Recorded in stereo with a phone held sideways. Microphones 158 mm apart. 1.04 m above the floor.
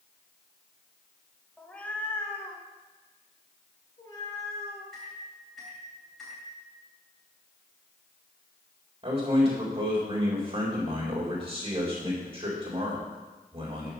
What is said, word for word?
I was going to propose bringing a friend of mine over to see us make the trip tomorrow, went on the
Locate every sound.
1.6 s a cat meowing: 5° left (ahead or behind), 1.3 m; by 4.8 s 25° left (ahead or behind), 5 m
4.9 s a microwave: centre (ahead or behind), 4.5 m
9.0 s a man speaking: 40° right (ahead or behind), 3.5 m